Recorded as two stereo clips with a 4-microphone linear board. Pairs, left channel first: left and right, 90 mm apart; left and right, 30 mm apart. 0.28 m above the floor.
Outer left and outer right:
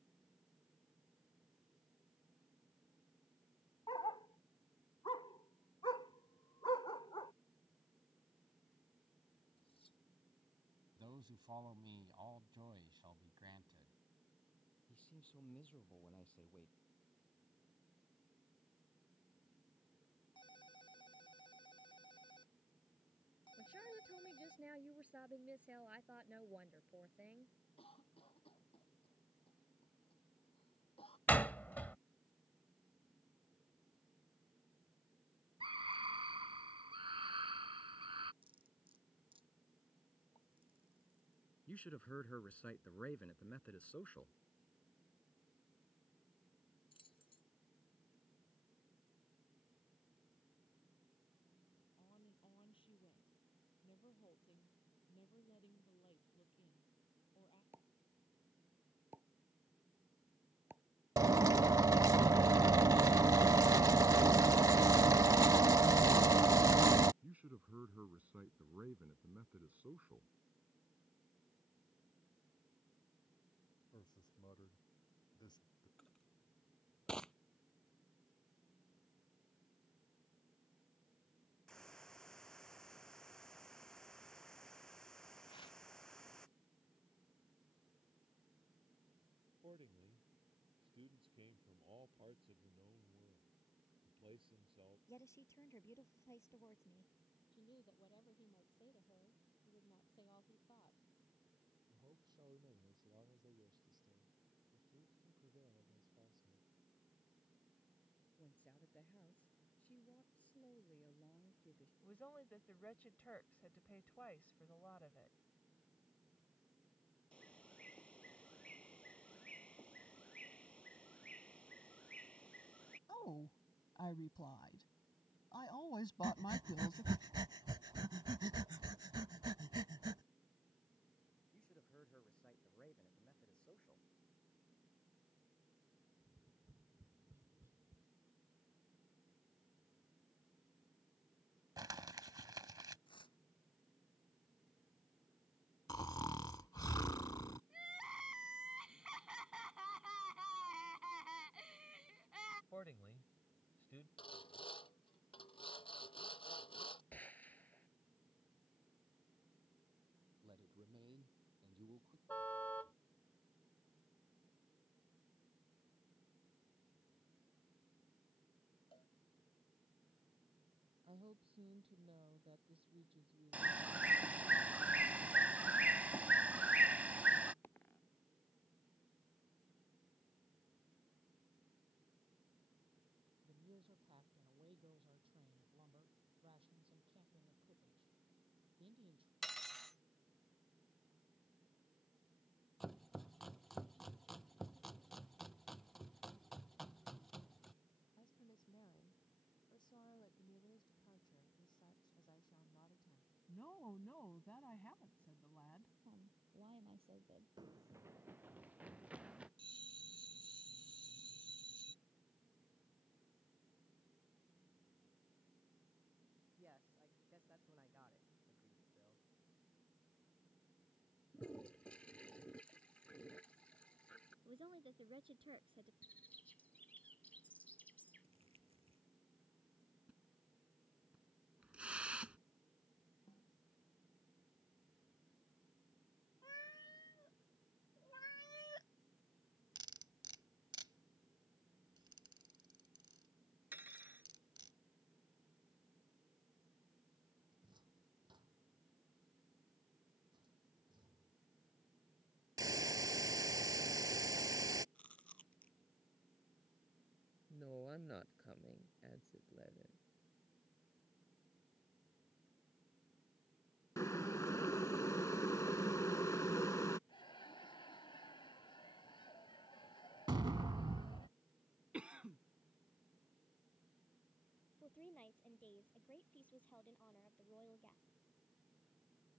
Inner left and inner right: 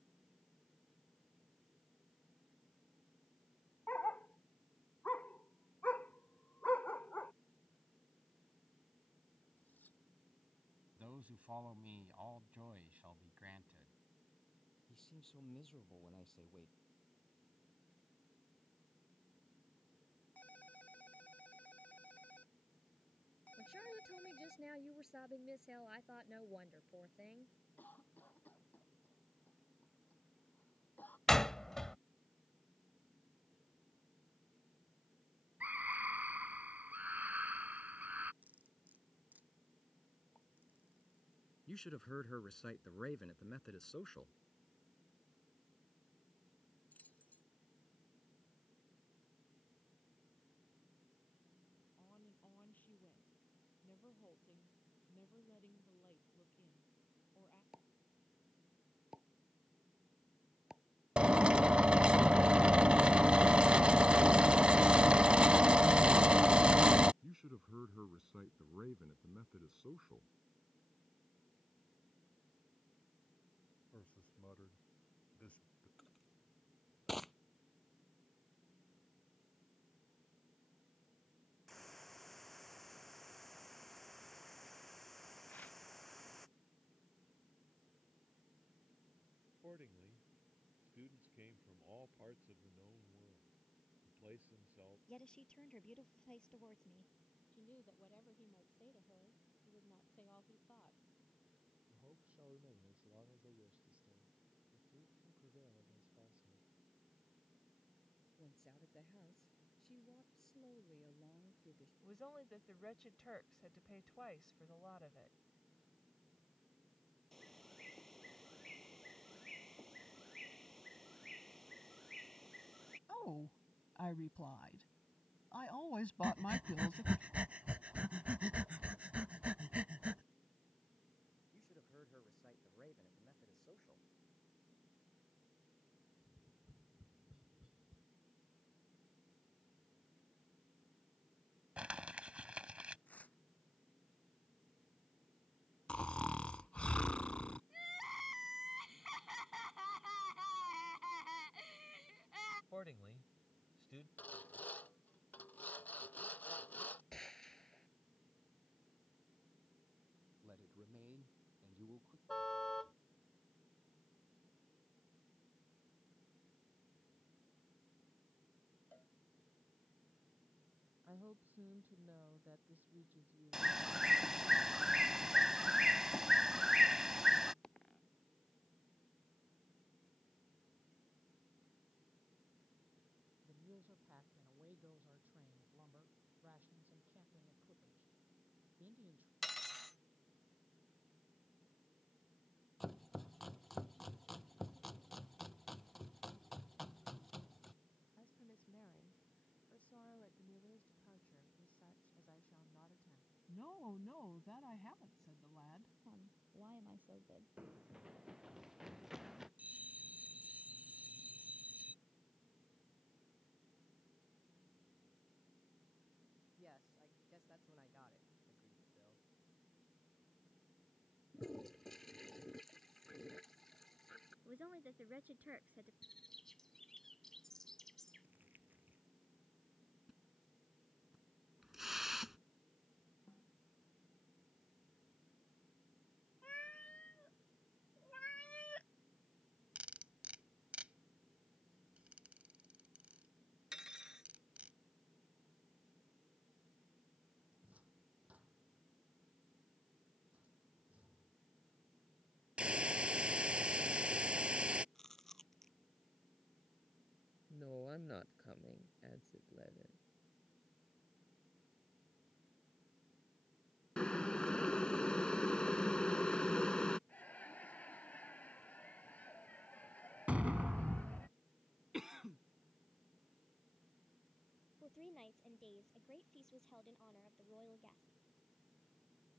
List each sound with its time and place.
3.9 s a dog barking: 60° left (ahead or behind)
9.6 s cutlery clinking: 75° left (ahead or behind)
11.0 s a man speaking: 55° right (ahead or behind)
14.9 s a man speaking: 15° left (ahead or behind)
20.4 s a ringtone: 55° left (ahead or behind)
23.6 s a woman speaking: 15° right (ahead or behind)
27.8 s a cough: 80° left
31.3 s a door slam: 20° left (ahead or behind)
35.6 s a scream: 60° right (ahead or behind)
38.4 s cutlery clinking: 65° right (ahead or behind)
40.4 s a pop: 60° left (ahead or behind)
41.7 s a man speaking: 15° left (ahead or behind)
46.9 s keys jangling: 65° left (ahead or behind)
52.0 s a woman speaking: 65° left (ahead or behind)
57.7 s a pop: 20° right (ahead or behind)
61.2 s a drill: 40° right (ahead or behind)
67.2 s a man speaking: 15° right (ahead or behind)
73.9 s a man speaking: 50° left (ahead or behind)
76.0 s crushing: 5° left (ahead or behind)
81.7 s a hiss: 5° left (ahead or behind)
85.5 s tearing paper: 60° left (ahead or behind)
89.6 s a man speaking: 65° right (ahead or behind)
95.1 s a woman speaking: 30° left (ahead or behind)
97.5 s a woman speaking: 50° left (ahead or behind)
101.9 s a man speaking: 45° right (ahead or behind)
108.4 s a woman speaking: 15° left (ahead or behind)
112.0 s a woman speaking: 15° left (ahead or behind)
117.3 s a bird: 10° left (ahead or behind)
123.1 s a woman speaking: 50° left (ahead or behind)
126.2 s breathing: 50° right (ahead or behind)
131.5 s a man speaking: 10° left (ahead or behind)
136.2 s tapping: 25° right (ahead or behind)
141.8 s crumpling: 40° right (ahead or behind)
143.1 s tearing paper: 55° left (ahead or behind)
145.9 s snoring: 40° left (ahead or behind)
147.7 s crying: 10° right (ahead or behind)
152.7 s a man speaking: 20° left (ahead or behind)
154.2 s sawing: 65° left (ahead or behind)
157.1 s a gunshot: 15° left (ahead or behind)
160.4 s a man speaking: 55° right (ahead or behind)
162.3 s a car horn: 15° left (ahead or behind)
168.9 s a cowbell: 65° left (ahead or behind)
171.0 s a woman speaking: 75° right (ahead or behind)
173.5 s a bird: 15° right (ahead or behind)
177.6 s a dropped coin: 25° left (ahead or behind)
183.4 s a man speaking: 70° right (ahead or behind)
189.4 s cutlery clinking: centre (ahead or behind)
192.8 s chopping: 5° left (ahead or behind)
198.2 s a woman speaking: 50° left (ahead or behind)
203.5 s a woman speaking: 15° left (ahead or behind)
206.1 s a woman speaking: 80° right
207.6 s running footsteps: 50° right (ahead or behind); by 209.5 s 10° right (ahead or behind)
209.6 s a bell: 60° right (ahead or behind)
216.6 s a man speaking: 20° right (ahead or behind)
221.3 s a toilet flushing: 10° left (ahead or behind)
224.4 s a woman speaking: 65° right (ahead or behind)
226.0 s a bird: 15° left (ahead or behind)
228.2 s crumpling: 80° right
230.1 s a splash: 10° right (ahead or behind)
233.3 s a snare drum: 55° left (ahead or behind)
236.4 s a cat meowing: 45° left (ahead or behind)
239.8 s cutlery clinking: 50° right (ahead or behind)
243.7 s cutlery clinking: 20° right (ahead or behind)
247.5 s a cupboard door: 50° right (ahead or behind)
252.6 s a hiss: 40° right (ahead or behind)
254.9 s chewing: 15° left (ahead or behind)
257.5 s a woman speaking: centre (ahead or behind)
264.0 s boiling: 35° left (ahead or behind)
267.1 s laughter: 55° left (ahead or behind)
270.3 s an explosion: 50° right (ahead or behind)
271.9 s a cough: 10° right (ahead or behind)
274.8 s a woman speaking: 15° left (ahead or behind)